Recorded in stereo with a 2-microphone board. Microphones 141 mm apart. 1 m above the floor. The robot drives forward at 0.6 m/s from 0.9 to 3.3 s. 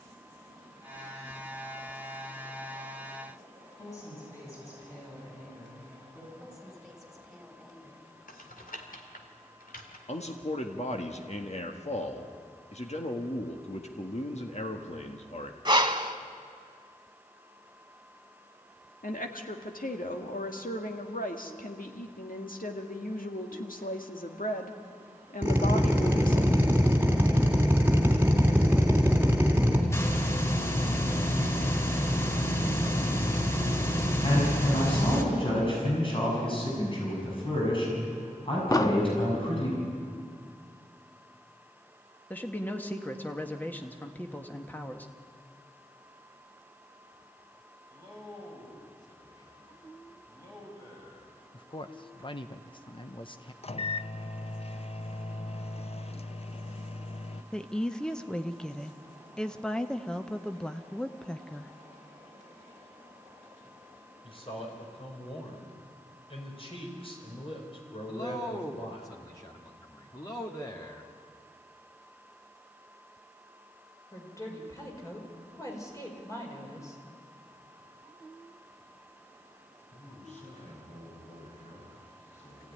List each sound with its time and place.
3.8 s a woman speaking: 25° left (ahead or behind), 9.5 m
6.4 s a woman speaking: centre (ahead or behind), 4 m
8.3 s typing on a keyboard: 80° left, 2 m
10.1 s a man speaking: 50° left (ahead or behind), 1.5 m
15.7 s breathing: 35° right (ahead or behind), 1.1 m
19.0 s a woman speaking: 80° left, 1.9 m
25.4 s a drill: 15° right (ahead or behind), 3 m
29.9 s a hiss: 20° left (ahead or behind), 3 m
34.2 s a man speaking: 40° left (ahead or behind), 7 m
38.7 s an explosion: 25° left (ahead or behind), 0.8 m
42.3 s a man speaking: 15° left (ahead or behind), 1.6 m
47.9 s a man speaking: 30° left (ahead or behind), 6 m
51.5 s a man speaking: 35° left (ahead or behind), 0.8 m
53.6 s a microwave: 45° left (ahead or behind), 0.5 m
57.5 s a woman speaking: 5° left (ahead or behind), 0.8 m
64.2 s a man speaking: 40° left (ahead or behind), 5 m
68.1 s a man speaking: 25° left (ahead or behind), 1.9 m
74.1 s a woman speaking: 20° left (ahead or behind), 4.5 m
79.9 s a man speaking: 55° left (ahead or behind), 9.5 m